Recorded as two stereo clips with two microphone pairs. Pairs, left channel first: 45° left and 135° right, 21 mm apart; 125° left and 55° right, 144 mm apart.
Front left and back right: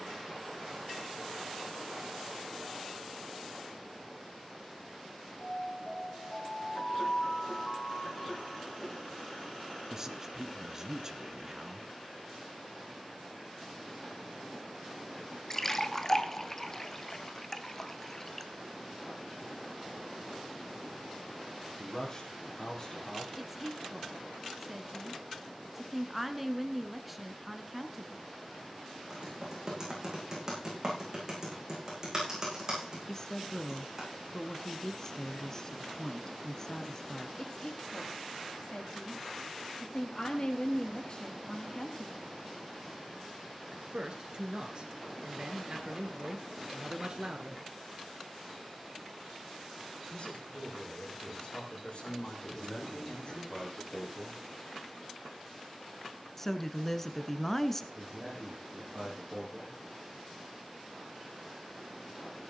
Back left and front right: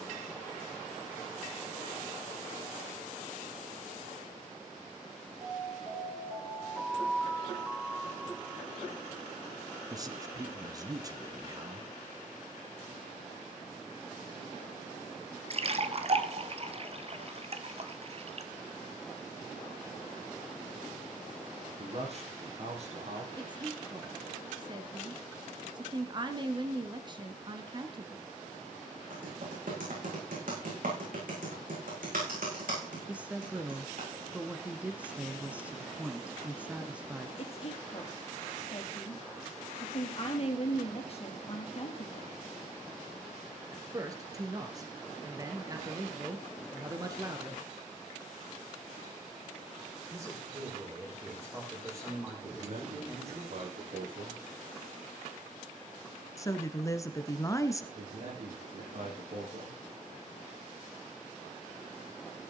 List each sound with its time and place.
5.4 s an alarm: 15° left, 6 m
9.9 s a man speaking: 90° right, 1.5 m
15.5 s a splash: 15° right, 1.1 m
21.8 s a man speaking: 15° right, 4.5 m
23.4 s a woman speaking: 50° right, 1.4 m
29.1 s typing on a keyboard: 70° right, 8 m
33.1 s a woman speaking: 20° left, 1.2 m
37.4 s a woman speaking: 90° left, 3 m
43.7 s a man speaking: 110° right, 1.9 m
50.1 s a man speaking: 15° left, 7 m
52.4 s a man speaking: 35° right, 10 m
56.4 s a woman speaking: 100° left, 1.1 m
58.0 s a man speaking: 75° right, 8 m